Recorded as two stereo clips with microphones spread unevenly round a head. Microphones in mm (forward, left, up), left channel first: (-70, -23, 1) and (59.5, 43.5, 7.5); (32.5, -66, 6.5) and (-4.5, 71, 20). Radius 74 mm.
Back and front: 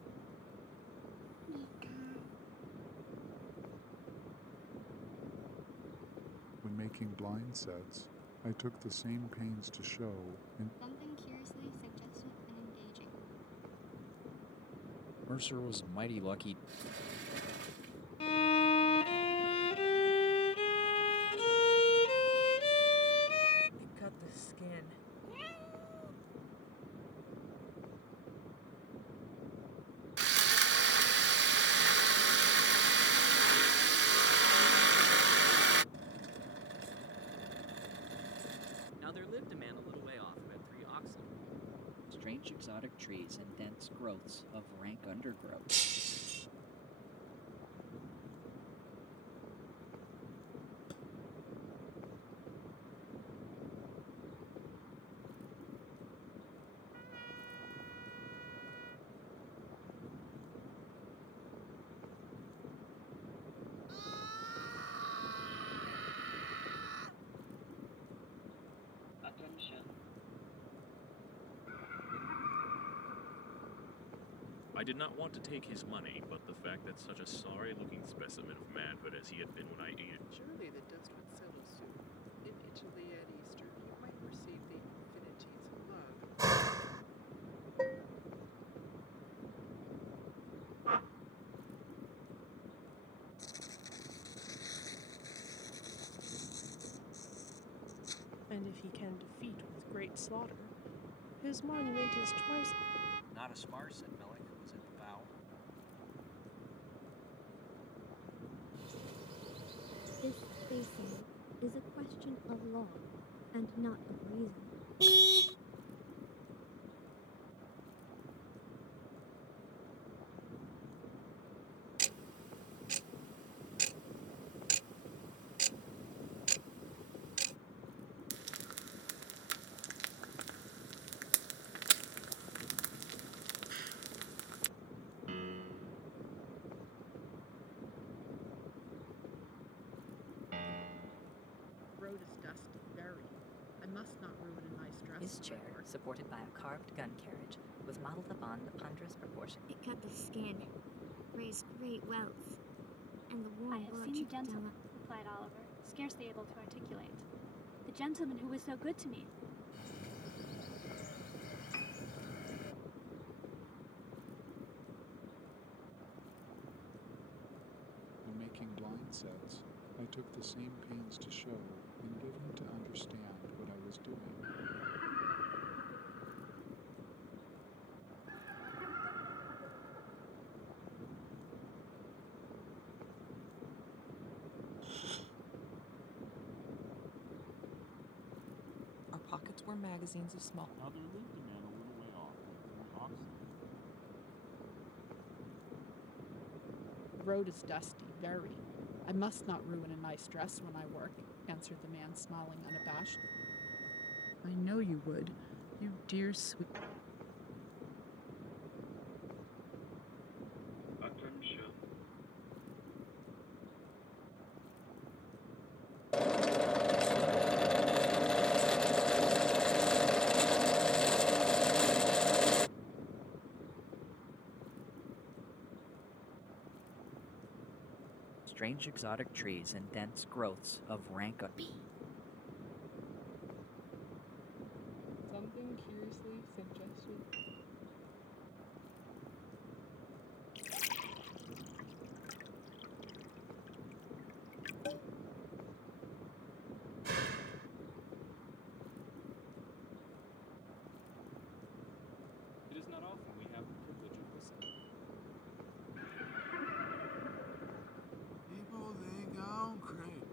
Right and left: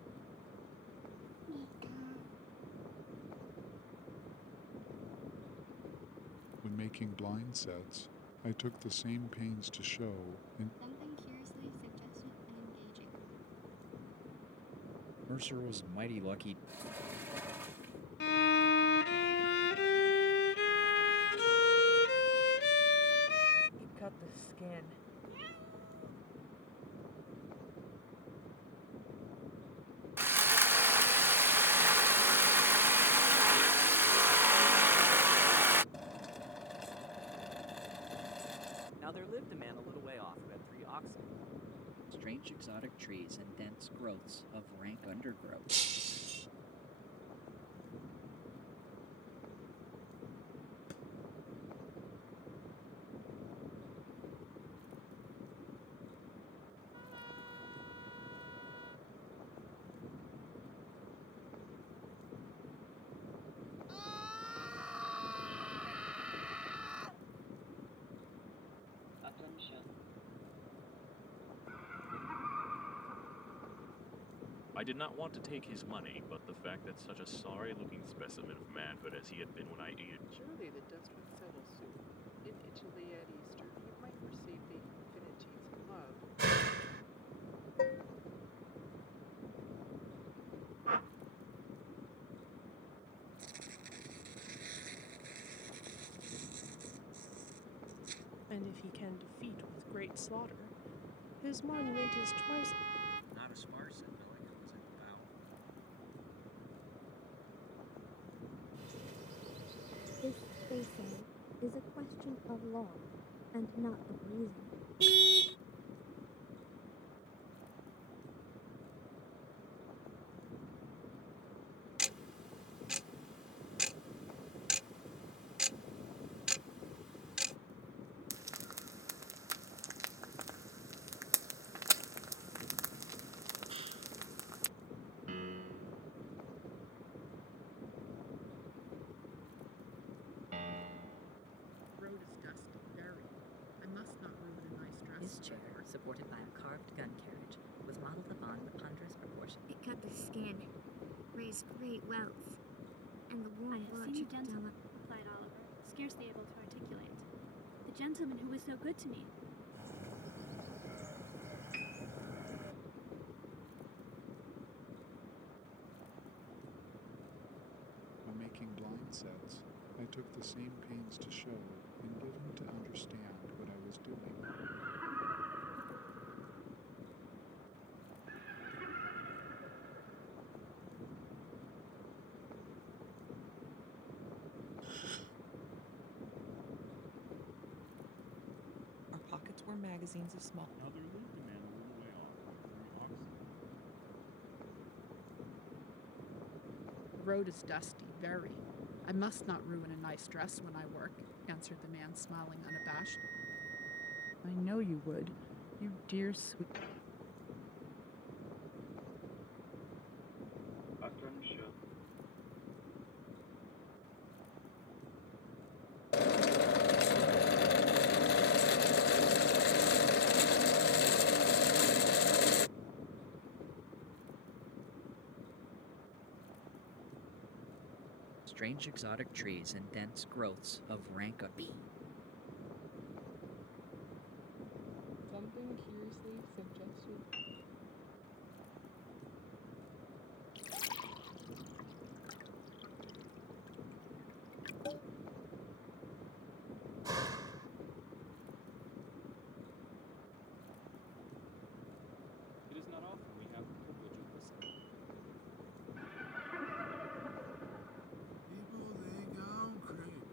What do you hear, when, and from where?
1.2 s a child speaking: 55° left
6.6 s a man speaking: 45° right
10.8 s a woman speaking: 155° left
15.3 s a man speaking: 150° left
16.7 s a sliding door: 30° left
18.2 s a violin: 95° right
23.8 s a woman speaking: 160° right
25.2 s a cat meowing: 115° left
30.2 s sawing: 30° left
35.9 s a drill: 20° left
39.0 s a man speaking: 30° left
42.1 s a man speaking: 75° left
45.7 s breaking glass: 65° left
50.9 s a thud: 100° right
56.9 s a trumpet: 50° left
63.9 s a scream: 25° left
69.2 s a man speaking: 165° left
71.7 s laughter: 170° right
74.8 s a man speaking: 160° right
80.3 s a woman speaking: 160° right
86.4 s a door slam: 95° left
87.8 s dishes clattering: 55° right
90.9 s a whoosh: 70° left
93.4 s tearing paper: 140° left
98.5 s a woman speaking: 115° right
101.7 s a trumpet: 65° left
103.3 s a man speaking: 115° left
108.7 s a bird: 75° left
110.2 s a woman speaking: 150° right
115.0 s a car horn: 95° left
122.0 s ticking: 25° left
128.3 s frying: 35° left
133.7 s a gunshot: 55° left
135.3 s a piano: 70° left
140.5 s a piano: 65° left
141.9 s a woman speaking: 125° left
145.2 s a man speaking: 120° left
149.7 s a woman speaking: 75° left
153.7 s a woman speaking: 110° left
159.7 s a bird: straight behind
161.7 s a piano: 140° left
168.2 s a man speaking: 75° left
174.4 s laughter: 175° right
178.3 s laughter: 90° left
184.8 s a gasp: 75° left
189.1 s a woman speaking: 150° left
190.8 s a man speaking: 85° left
197.2 s a woman speaking: 100° right
202.7 s a flute: 75° left
204.4 s a woman speaking: 155° right
206.7 s an explosion: 45° right
211.0 s a man speaking: 150° right
216.1 s a drill: 65° right
228.5 s a man speaking: 130° left
231.6 s whispering: 30° left
235.3 s a woman speaking: 160° left
237.3 s a piano: 5° left
240.6 s a splash: 135° right
247.0 s a door slam: 40° left
252.7 s a man speaking: 160° left
254.6 s a piano: 80° left
256.0 s laughter: 170° right
258.5 s singing: 120° left